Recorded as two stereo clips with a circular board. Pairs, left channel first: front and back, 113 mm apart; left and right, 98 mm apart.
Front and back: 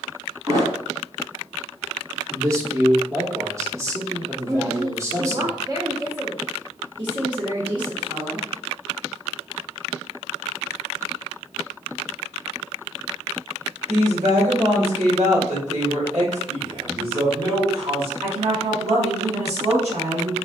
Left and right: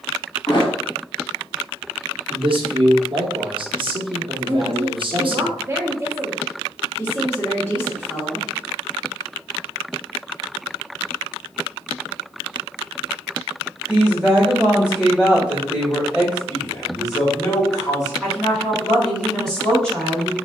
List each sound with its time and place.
0.5 s a thud: 130° left, 1.4 m
2.3 s a man speaking: 115° right, 1.0 m
4.5 s a woman speaking: 140° right, 1.2 m
7.0 s a woman speaking: 150° left, 1.5 m
13.9 s a woman speaking: 170° right, 1.9 m
16.5 s a man speaking: 145° left, 1.4 m
18.2 s a woman speaking: 170° left, 1.6 m